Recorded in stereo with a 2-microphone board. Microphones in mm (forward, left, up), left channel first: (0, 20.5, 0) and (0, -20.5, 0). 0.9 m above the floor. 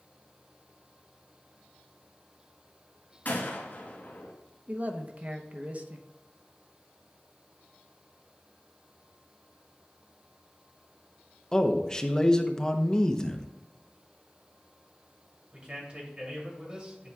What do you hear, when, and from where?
3.2 s a gunshot: 50° left (ahead or behind), 2 m
4.7 s a man speaking: 40° right (ahead or behind), 0.7 m
11.5 s a man speaking: 15° left (ahead or behind), 0.6 m
15.5 s a man speaking: 30° right (ahead or behind), 2.5 m